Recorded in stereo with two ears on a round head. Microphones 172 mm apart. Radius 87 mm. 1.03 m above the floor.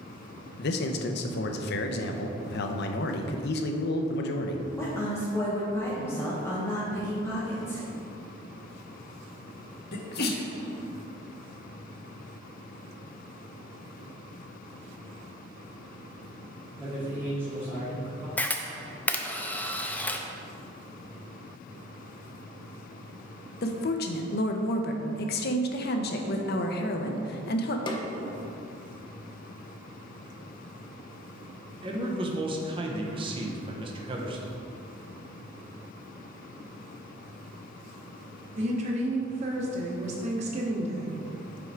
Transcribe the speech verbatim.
This instance affords a fair example of how the minority could easily rule the majority. What honest boy would pride himself on not picking pockets? Whether the age was higher. The fortunate Lord Warburton exchanged a handshake with our heroine and hooked. Edward was most kindly received by Mister Heatherstone. The intervening Thursday was Thanksgiving Day.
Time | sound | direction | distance
0.6 | a man speaking | 60° left (ahead or behind) | 0.6 m
4.8 | a woman speaking | 15° left (ahead or behind) | 1.0 m
9.9 | a sneeze | 60° left (ahead or behind) | 1.1 m
16.8 | a man speaking | 15° right (ahead or behind) | 2.5 m
18.4 | a camera shutter | 10° left (ahead or behind) | 0.5 m
23.6 | a woman speaking | 60° left (ahead or behind) | 0.7 m
27.9 | a snare drum | 25° left (ahead or behind) | 0.6 m
31.8 | a man speaking | 30° right (ahead or behind) | 0.7 m
38.6 | a woman speaking | 35° right (ahead or behind) | 1.0 m